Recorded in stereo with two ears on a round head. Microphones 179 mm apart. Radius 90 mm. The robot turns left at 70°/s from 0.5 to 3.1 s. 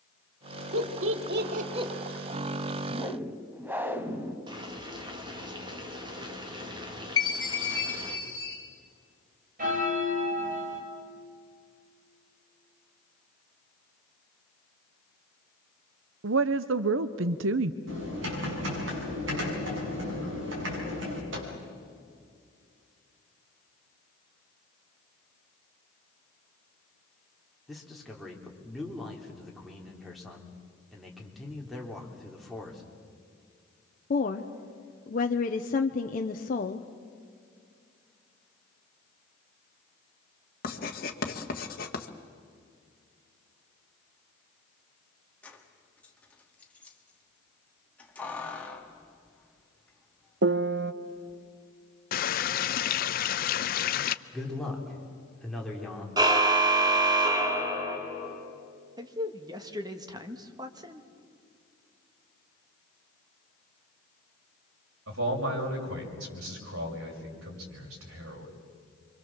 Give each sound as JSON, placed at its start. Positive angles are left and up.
{"t": 0.7, "sound": "laughter", "side_deg": -75, "distance_m": 1.7}
{"t": 2.9, "sound": "a whoosh", "side_deg": -20, "distance_m": 1.7}
{"t": 4.5, "sound": "boiling", "side_deg": -25, "distance_m": 2.5}
{"t": 7.2, "sound": "a chime", "side_deg": 20, "distance_m": 4.0}
{"t": 9.6, "sound": "a bell", "side_deg": -40, "distance_m": 4.0}
{"t": 16.2, "sound": "a woman speaking", "side_deg": -75, "distance_m": 0.6}
{"t": 17.9, "sound": "typing on a keyboard", "side_deg": -70, "distance_m": 7.5}
{"t": 21.3, "sound": "a microwave", "side_deg": -65, "distance_m": 5.5}
{"t": 27.7, "sound": "a man speaking", "side_deg": 0, "distance_m": 3.0}
{"t": 34.1, "sound": "a woman speaking", "side_deg": 45, "distance_m": 0.8}
{"t": 40.6, "sound": "writing", "side_deg": 50, "distance_m": 1.7}
{"t": 45.4, "sound": "keys jangling", "side_deg": 10, "distance_m": 1.9}
{"t": 50.4, "sound": "a piano", "side_deg": -65, "distance_m": 0.7}
{"t": 52.1, "sound": "a running tap", "side_deg": 50, "distance_m": 0.6}
{"t": 54.3, "sound": "a man speaking", "side_deg": 5, "distance_m": 3.5}
{"t": 56.2, "sound": "a car horn", "side_deg": -20, "distance_m": 2.0}
{"t": 59.0, "sound": "a man speaking", "side_deg": -20, "distance_m": 1.5}
{"t": 65.1, "sound": "a man speaking", "side_deg": -85, "distance_m": 5.5}